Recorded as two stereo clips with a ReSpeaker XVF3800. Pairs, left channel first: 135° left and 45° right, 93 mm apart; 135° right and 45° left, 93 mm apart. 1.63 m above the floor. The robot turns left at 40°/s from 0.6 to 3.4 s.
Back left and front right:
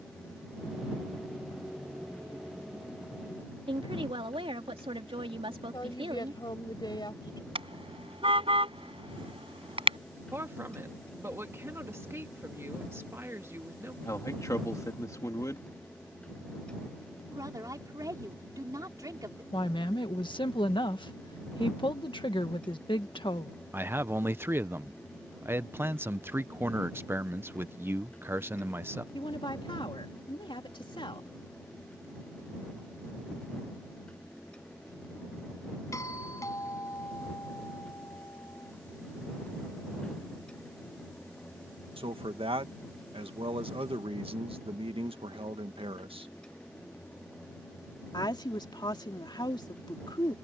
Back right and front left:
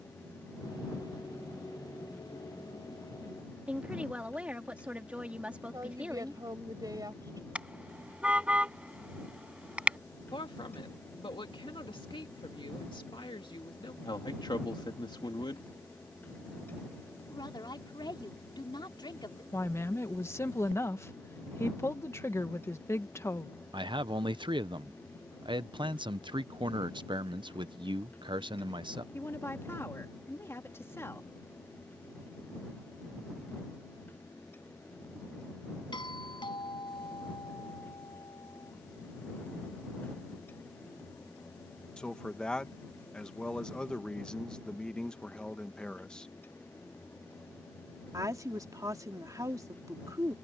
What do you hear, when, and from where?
3.7 s a woman speaking: 30° right
5.7 s a woman speaking: 95° left
7.5 s a car horn: 30° right
10.3 s a woman speaking: 105° right
14.0 s a man speaking: 170° right
17.3 s a woman speaking: 95° right
19.5 s a woman speaking: 165° left
23.7 s a man speaking: 20° left
29.1 s a woman speaking: 160° left
35.9 s a doorbell: 170° right
42.0 s a man speaking: 55° right
48.1 s a woman speaking: 95° left